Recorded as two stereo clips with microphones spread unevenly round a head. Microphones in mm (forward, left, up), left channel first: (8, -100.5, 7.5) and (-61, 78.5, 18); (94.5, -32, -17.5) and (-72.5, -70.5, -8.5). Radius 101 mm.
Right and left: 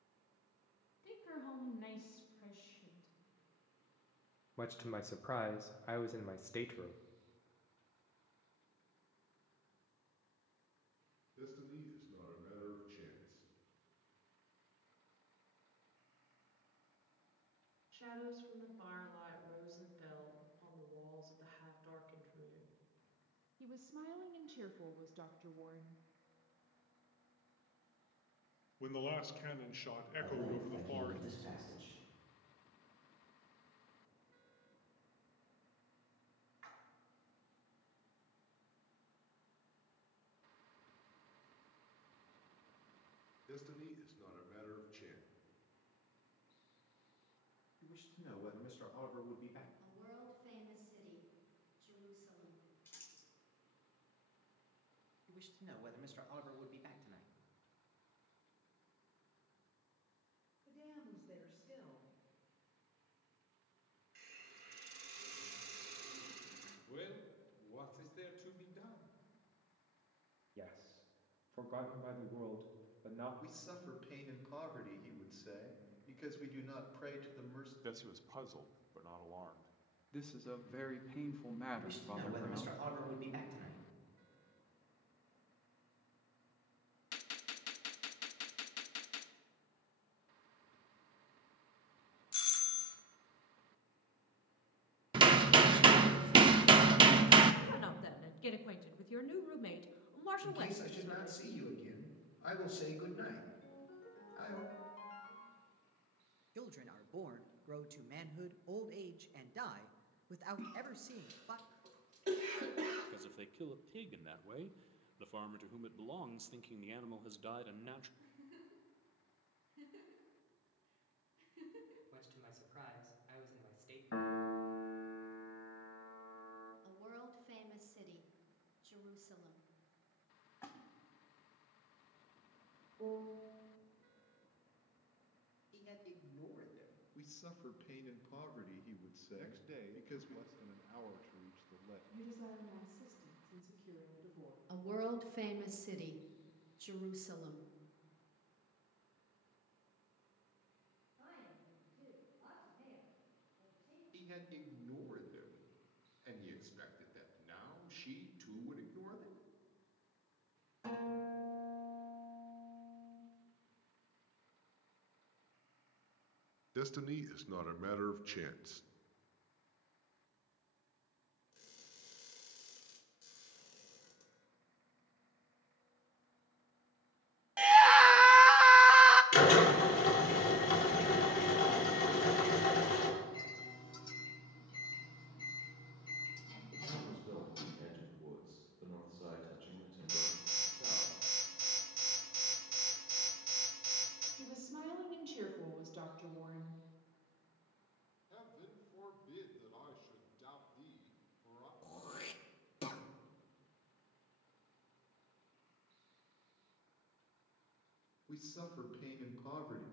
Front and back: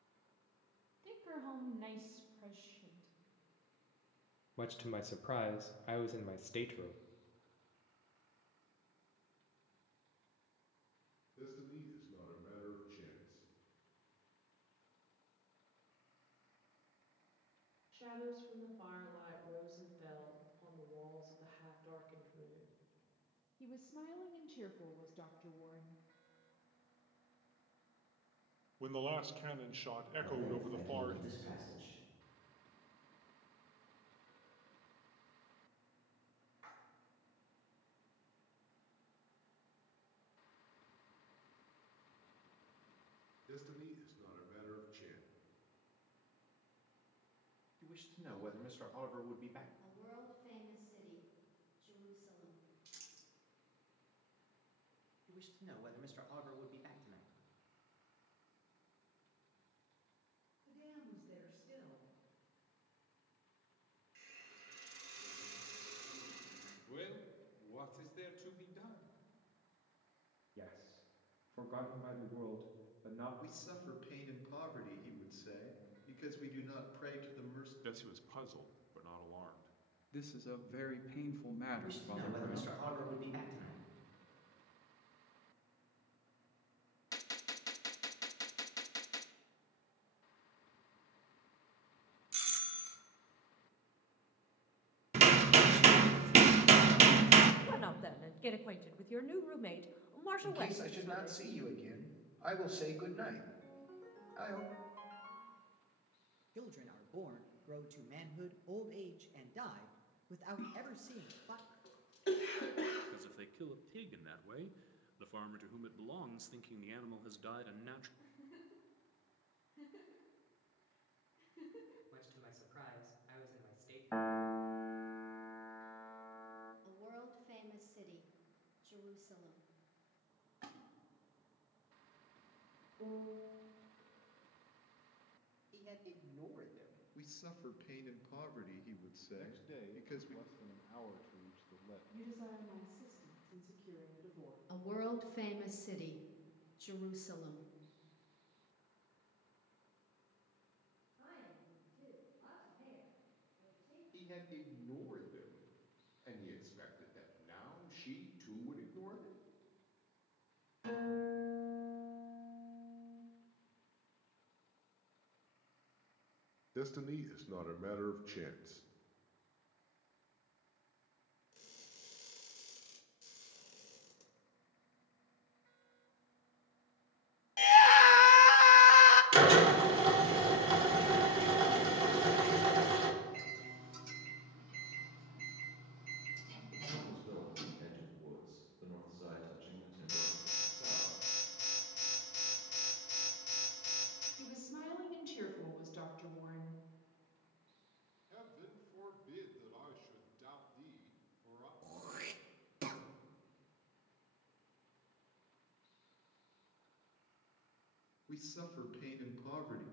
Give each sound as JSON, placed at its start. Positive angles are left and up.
{"t": 1.0, "sound": "a woman speaking", "azimuth_deg": -110, "distance_m": 1.6}
{"t": 4.6, "sound": "a man speaking", "azimuth_deg": -5, "distance_m": 0.5}
{"t": 11.4, "sound": "a man speaking", "azimuth_deg": 85, "distance_m": 4.0}
{"t": 17.9, "sound": "a woman speaking", "azimuth_deg": 130, "distance_m": 3.0}
{"t": 23.6, "sound": "a woman speaking", "azimuth_deg": 80, "distance_m": 0.6}
{"t": 28.8, "sound": "a man speaking", "azimuth_deg": -110, "distance_m": 1.1}
{"t": 30.2, "sound": "a man speaking", "azimuth_deg": 175, "distance_m": 6.5}
{"t": 36.6, "sound": "a splash", "azimuth_deg": 125, "distance_m": 3.5}
{"t": 43.5, "sound": "a man speaking", "azimuth_deg": -155, "distance_m": 3.0}
{"t": 47.8, "sound": "a man speaking", "azimuth_deg": -85, "distance_m": 1.7}
{"t": 49.8, "sound": "a woman speaking", "azimuth_deg": 110, "distance_m": 7.5}
{"t": 52.9, "sound": "crumpling", "azimuth_deg": -150, "distance_m": 6.5}
{"t": 55.3, "sound": "a man speaking", "azimuth_deg": 150, "distance_m": 1.6}
{"t": 60.6, "sound": "a woman speaking", "azimuth_deg": -160, "distance_m": 4.0}
{"t": 64.2, "sound": "a hiss", "azimuth_deg": 145, "distance_m": 2.0}
{"t": 66.9, "sound": "a man speaking", "azimuth_deg": -20, "distance_m": 2.0}
{"t": 70.6, "sound": "a man speaking", "azimuth_deg": 160, "distance_m": 1.3}
{"t": 73.4, "sound": "a man speaking", "azimuth_deg": 20, "distance_m": 3.0}
{"t": 77.8, "sound": "a man speaking", "azimuth_deg": -175, "distance_m": 0.8}
{"t": 80.1, "sound": "a man speaking", "azimuth_deg": 15, "distance_m": 1.0}
{"t": 81.8, "sound": "a man speaking", "azimuth_deg": 150, "distance_m": 4.0}
{"t": 87.1, "sound": "a gunshot", "azimuth_deg": -60, "distance_m": 0.7}
{"t": 92.3, "sound": "a doorbell", "azimuth_deg": -120, "distance_m": 1.7}
{"t": 95.1, "sound": "hammering", "azimuth_deg": 165, "distance_m": 0.7}
{"t": 97.6, "sound": "a woman speaking", "azimuth_deg": -65, "distance_m": 1.2}
{"t": 100.4, "sound": "a man speaking", "azimuth_deg": -85, "distance_m": 6.5}
{"t": 103.6, "sound": "a ringtone", "azimuth_deg": -90, "distance_m": 3.5}
{"t": 106.5, "sound": "a man speaking", "azimuth_deg": 140, "distance_m": 0.7}
{"t": 110.6, "sound": "a cough", "azimuth_deg": 55, "distance_m": 2.0}
{"t": 113.1, "sound": "a man speaking", "azimuth_deg": 170, "distance_m": 0.6}
{"t": 118.2, "sound": "a giggle", "azimuth_deg": 90, "distance_m": 3.5}
{"t": 122.1, "sound": "a man speaking", "azimuth_deg": 165, "distance_m": 3.0}
{"t": 124.1, "sound": "a piano", "azimuth_deg": -65, "distance_m": 1.4}
{"t": 126.8, "sound": "a woman speaking", "azimuth_deg": 135, "distance_m": 1.6}
{"t": 130.6, "sound": "a splash", "azimuth_deg": -145, "distance_m": 2.0}
{"t": 133.0, "sound": "a piano", "azimuth_deg": 170, "distance_m": 5.5}
{"t": 135.7, "sound": "a man speaking", "azimuth_deg": -95, "distance_m": 2.5}
{"t": 137.2, "sound": "a man speaking", "azimuth_deg": -15, "distance_m": 1.2}
{"t": 139.3, "sound": "a man speaking", "azimuth_deg": 65, "distance_m": 0.9}
{"t": 142.1, "sound": "a woman speaking", "azimuth_deg": 125, "distance_m": 2.0}
{"t": 144.7, "sound": "a woman speaking", "azimuth_deg": 60, "distance_m": 1.3}
{"t": 151.2, "sound": "a woman speaking", "azimuth_deg": 155, "distance_m": 7.5}
{"t": 154.1, "sound": "a man speaking", "azimuth_deg": 85, "distance_m": 2.0}
{"t": 160.8, "sound": "a guitar", "azimuth_deg": -175, "distance_m": 8.0}
{"t": 166.8, "sound": "a man speaking", "azimuth_deg": 115, "distance_m": 0.6}
{"t": 171.5, "sound": "crushing", "azimuth_deg": -30, "distance_m": 2.5}
{"t": 177.6, "sound": "a scream", "azimuth_deg": 25, "distance_m": 0.7}
{"t": 179.3, "sound": "a drill", "azimuth_deg": -110, "distance_m": 3.0}
{"t": 183.2, "sound": "a microwave", "azimuth_deg": -135, "distance_m": 7.0}
{"t": 186.7, "sound": "a man speaking", "azimuth_deg": 155, "distance_m": 3.5}
{"t": 190.1, "sound": "an alarm", "azimuth_deg": 60, "distance_m": 4.0}
{"t": 194.4, "sound": "a woman speaking", "azimuth_deg": 45, "distance_m": 3.5}
{"t": 198.3, "sound": "a man speaking", "azimuth_deg": -130, "distance_m": 2.5}
{"t": 201.8, "sound": "throat clearing", "azimuth_deg": -130, "distance_m": 1.1}
{"t": 208.3, "sound": "a man speaking", "azimuth_deg": -5, "distance_m": 3.0}